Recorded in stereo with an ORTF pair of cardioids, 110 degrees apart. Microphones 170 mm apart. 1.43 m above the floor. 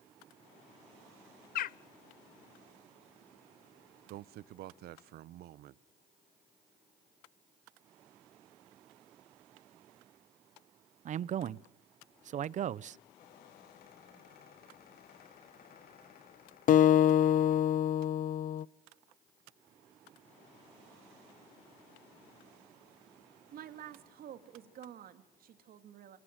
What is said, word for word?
Don't think about that for a moment. I am going. So I goes. My last hope is gone, she told Marilla.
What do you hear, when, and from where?
1.6 s a bird: 60° left, 0.6 m
4.1 s a man speaking: 70° right, 0.8 m
11.1 s a man speaking: 50° right, 0.7 m
13.2 s a squeak: 60° left, 6.5 m
16.7 s a guitar: 55° left, 0.6 m
23.5 s a woman speaking: 60° right, 2.5 m